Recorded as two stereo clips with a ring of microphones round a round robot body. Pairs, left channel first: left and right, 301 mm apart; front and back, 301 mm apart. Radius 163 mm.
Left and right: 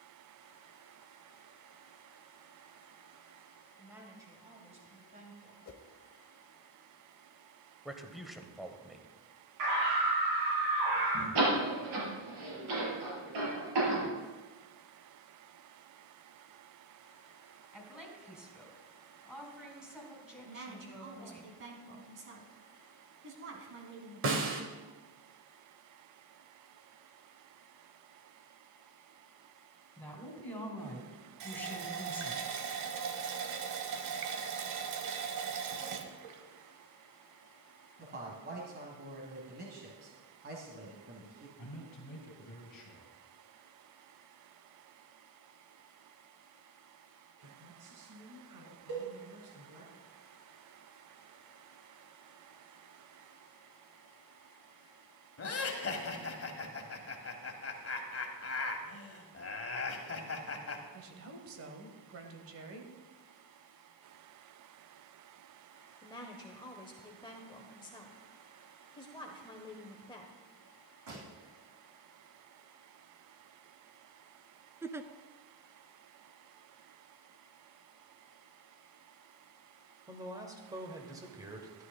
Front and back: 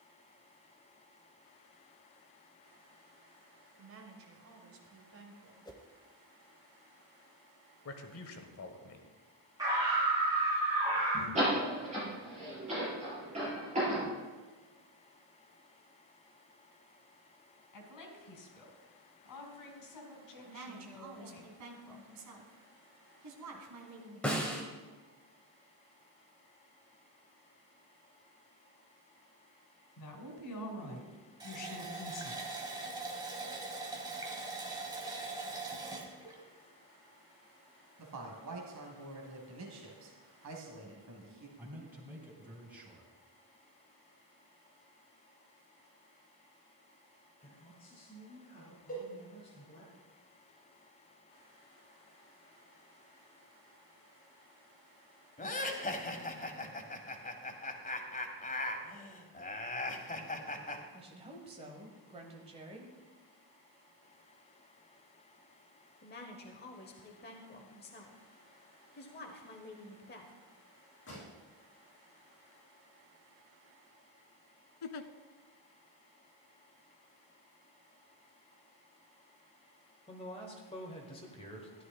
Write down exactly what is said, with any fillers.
Humanity always prepared. Retribution followed me. At length he spoke, offering some objection. The manager always paid bankroll himself. His wife, my lady. That will be all right. You shall listen. The five whites on board lived amidships, isolated from the heat. I meant to make it very short. I should hope so, grunted Jerry. The manager always paid bankroll himself. His wife, my Lady Macbeth. When the last foe had disappeared,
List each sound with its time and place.
3.8 s a woman speaking: 175° right, 1.7 m; by 5.5 s 140° right, 2 m
5.7 s a whoosh: 75° left, 1.0 m
7.8 s a man speaking: straight ahead, 1.3 m
9.6 s a scream: 100° right, 3.5 m
11.3 s a door slam: 110° right, 5 m
17.7 s a woman speaking: 5° right, 3.5 m
20.4 s a woman speaking: 140° right, 2 m
24.2 s a snare drum: 85° right, 1.5 m
30.0 s a woman speaking: 5° left, 2.5 m
31.4 s a running tap: 105° right, 1.1 m
38.0 s a man speaking: 150° right, 1.8 m
41.6 s a man speaking: 105° left, 3 m
47.4 s a man speaking: 75° right, 3.5 m
48.9 s a cowbell: 65° right, 4.5 m
55.4 s laughter: 60° left, 1.7 m
60.9 s a woman speaking: 115° right, 1.4 m
66.0 s a woman speaking: 25° left, 1.1 m
71.1 s a pop: 60° right, 5.5 m
74.8 s a giggle: 5° right, 0.7 m
80.1 s a man speaking: 35° right, 1.5 m